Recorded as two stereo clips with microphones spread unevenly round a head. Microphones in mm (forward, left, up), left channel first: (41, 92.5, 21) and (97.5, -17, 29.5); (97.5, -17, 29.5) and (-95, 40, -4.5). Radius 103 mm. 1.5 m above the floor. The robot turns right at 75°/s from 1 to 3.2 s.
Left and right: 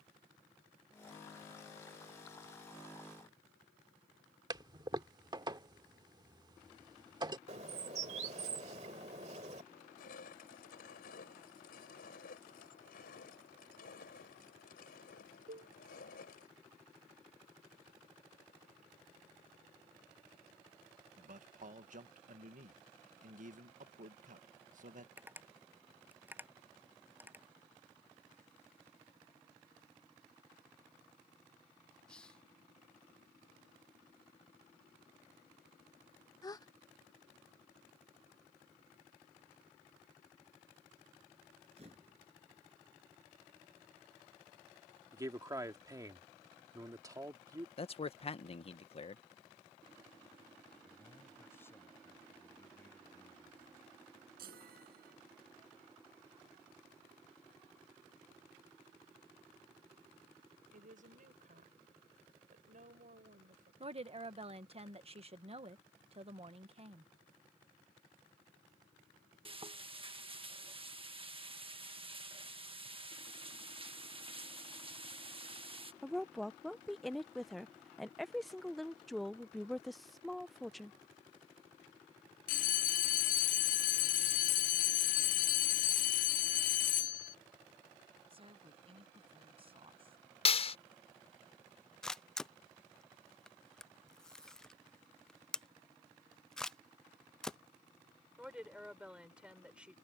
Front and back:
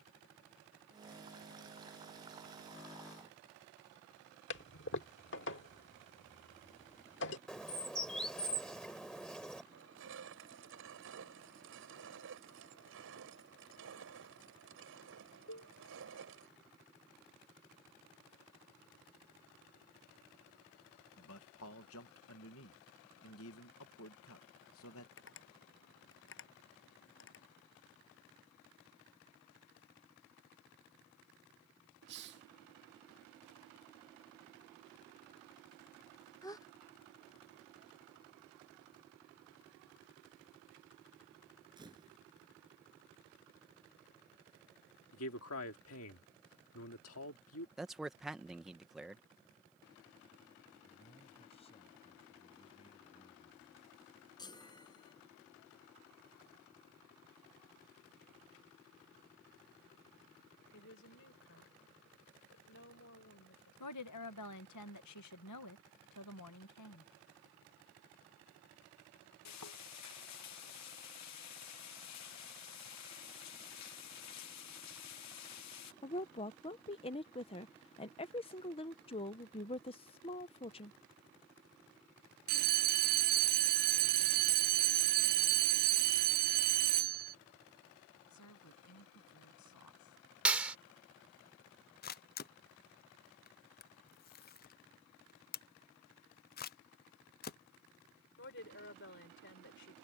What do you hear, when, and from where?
4.5 s a toilet flushing: 15° right
7.5 s a bird: 95° right
9.7 s crushing: 135° left
15.5 s a cowbell: 45° right
21.2 s a man speaking: 45° right
25.2 s tapping: 15° left
32.1 s a hiss: 155° right
36.4 s a gasp: 55° left
41.8 s a camera shutter: 125° right
45.1 s a man speaking: straight ahead
47.8 s a man speaking: 75° left
50.9 s a man speaking: 45° left
54.4 s a chime: 85° right
60.7 s a woman speaking: 50° right
63.8 s a woman speaking: 20° right
69.5 s frying: 15° right
76.0 s a woman speaking: 25° left
82.5 s a bell: 115° left
88.3 s a woman speaking: 20° right
90.5 s a clap: 75° left
92.0 s a camera shutter: 35° left
98.4 s a woman speaking: 20° left